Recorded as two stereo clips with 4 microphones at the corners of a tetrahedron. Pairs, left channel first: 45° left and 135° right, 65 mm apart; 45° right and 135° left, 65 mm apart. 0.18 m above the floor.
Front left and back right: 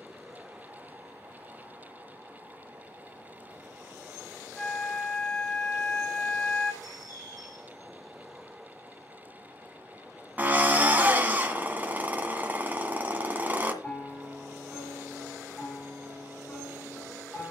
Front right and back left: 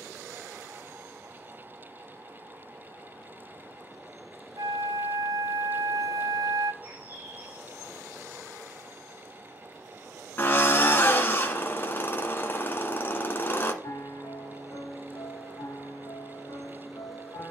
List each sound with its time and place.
4.6 s a flute: 130° left, 0.8 m
6.8 s a bird: 65° left, 3.5 m
10.4 s a drill: 85° right, 1.9 m
13.8 s a piano: 25° right, 1.7 m